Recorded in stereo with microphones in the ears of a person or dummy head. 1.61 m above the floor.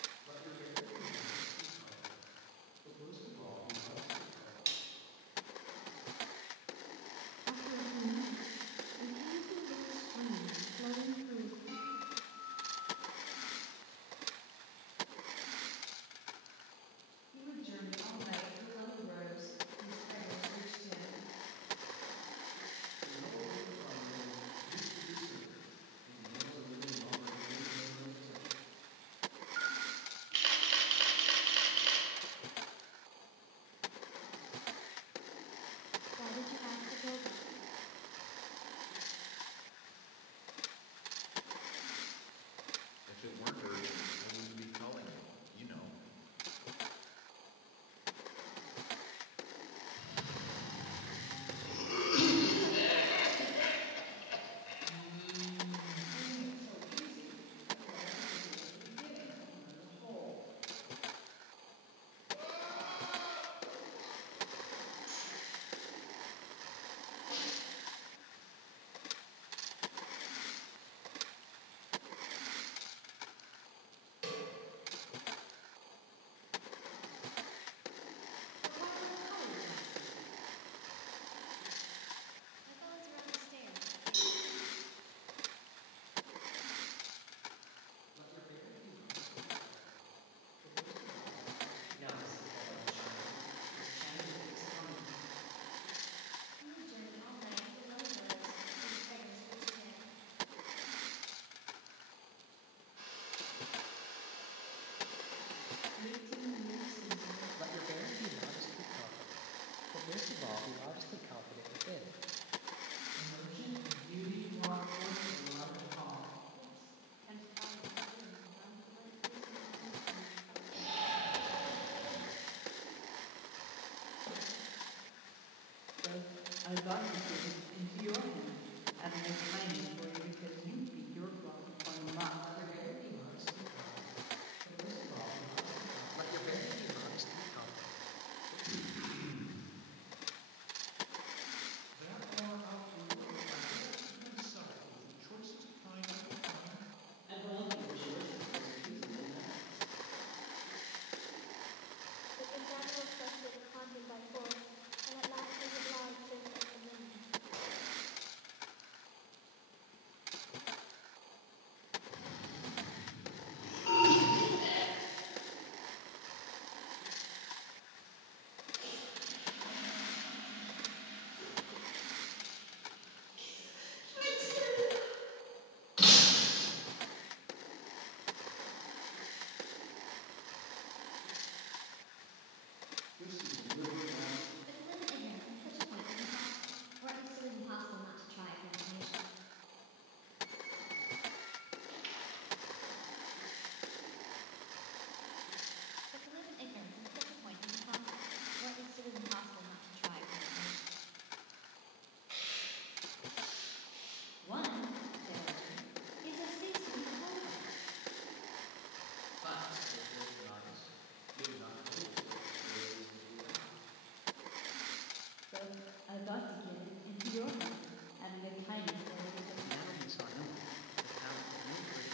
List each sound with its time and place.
0.2 s a man speaking: 40° right (ahead or behind), 3 m
4.7 s a snare drum: 15° right (ahead or behind), 0.7 m
7.5 s a woman speaking: 85° right, 0.6 m
11.7 s a guitar: 20° right (ahead or behind), 2 m
17.3 s a woman speaking: 55° left (ahead or behind), 1.2 m
23.0 s a man speaking: 80° right, 1.9 m
29.6 s a camera shutter: 60° right (ahead or behind), 0.9 m
36.2 s a woman speaking: 10° left (ahead or behind), 0.6 m
43.1 s a man speaking: 65° left (ahead or behind), 0.6 m
50.0 s a cough: 75° left (ahead or behind), 0.7 m
56.1 s a woman speaking: 5° left (ahead or behind), 2.5 m
62.3 s crying: 30° right (ahead or behind), 1.2 m
65.1 s cutlery clinking: 60° right (ahead or behind), 2.5 m
67.3 s a snare drum: 15° left (ahead or behind), 1.9 m
74.2 s a snare drum: 50° right (ahead or behind), 2 m
78.6 s a woman speaking: 55° right (ahead or behind), 1.1 m
82.7 s a woman speaking: 75° right (ahead or behind), 1.0 m
84.1 s a cowbell: 70° right (ahead or behind), 3 m
88.2 s a man speaking: 25° left (ahead or behind), 1.6 m
92.0 s a man speaking: 40° right (ahead or behind), 1.9 m
96.6 s a woman speaking: 70° right (ahead or behind), 2.5 m
103.0 s a hair dryer: 65° right (ahead or behind), 2.5 m
106.0 s a woman speaking: 35° right (ahead or behind), 0.9 m
107.5 s a man speaking: 20° right (ahead or behind), 0.7 m
113.2 s a woman speaking: 70° right (ahead or behind), 1.8 m
116.5 s a woman speaking: 20° right (ahead or behind), 1.5 m
120.7 s a shout: 30° right (ahead or behind), 1.0 m
124.3 s a bird: 30° left (ahead or behind), 1.9 m
126.0 s a woman speaking: 10° right (ahead or behind), 0.9 m
132.4 s a man speaking: 80° right, 2 m
136.1 s a man speaking: 75° left (ahead or behind), 0.6 m
138.7 s throat clearing: 5° right (ahead or behind), 1.0 m
141.9 s a man speaking: 75° right (ahead or behind), 1.5 m
147.3 s a man speaking: 20° right (ahead or behind), 3 m
152.4 s a woman speaking: 15° left (ahead or behind), 0.8 m
157.5 s a gunshot: 70° right (ahead or behind), 2 m
162.1 s a cough: 65° left (ahead or behind), 0.5 m
163.9 s an alarm: 15° left (ahead or behind), 1.3 m
168.7 s a toilet flushing: 5° left (ahead or behind), 2.5 m
173.4 s a sneeze: 40° right (ahead or behind), 2.5 m
176.0 s breaking glass: centre (ahead or behind), 2.5 m
183.2 s a man speaking: 45° right (ahead or behind), 1.6 m
184.7 s a woman speaking: 55° right (ahead or behind), 0.8 m
190.4 s a squeak: 50° right (ahead or behind), 1.7 m
191.9 s a splash: 35° right (ahead or behind), 0.9 m
196.1 s a woman speaking: 30° right (ahead or behind), 0.7 m
202.3 s crushing: 15° right (ahead or behind), 2.5 m
204.4 s a woman speaking: 10° left (ahead or behind), 1.5 m
209.4 s a man speaking: 75° right (ahead or behind), 1.8 m
215.5 s a woman speaking: 15° left (ahead or behind), 0.8 m
219.7 s a man speaking: 65° left (ahead or behind), 0.6 m